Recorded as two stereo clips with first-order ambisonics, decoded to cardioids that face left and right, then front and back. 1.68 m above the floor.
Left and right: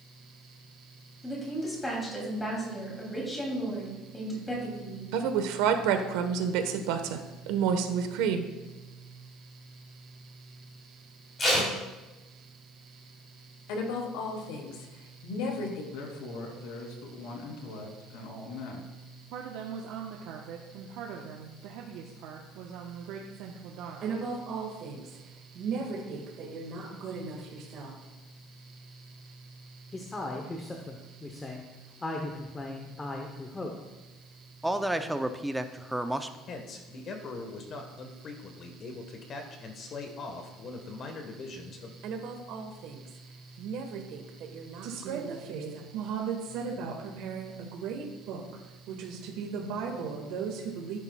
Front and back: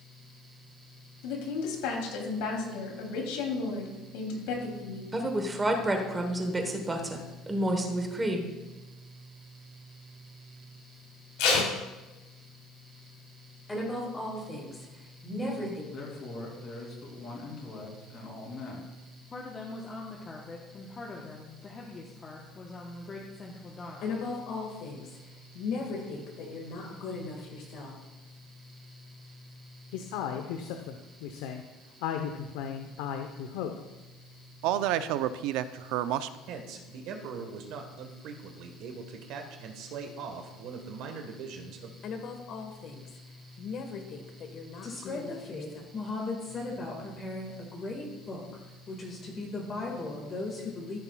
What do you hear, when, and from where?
1.2 s a woman speaking: 10° left, 3 m
5.1 s a woman speaking: 105° right, 1.2 m
11.4 s tape being pulled: 20° left, 5 m
13.7 s a woman speaking: 85° left, 2.5 m
15.9 s a man speaking: 65° left, 3 m
19.3 s a woman speaking: 70° right, 1.0 m
24.0 s a woman speaking: 40° right, 1.8 m
29.9 s a man speaking: 10° left, 0.9 m
34.6 s a man speaking: 175° right, 0.5 m
36.5 s a man speaking: 150° left, 1.4 m
42.0 s a woman speaking: 50° right, 1.4 m
44.8 s a woman speaking: 70° right, 1.8 m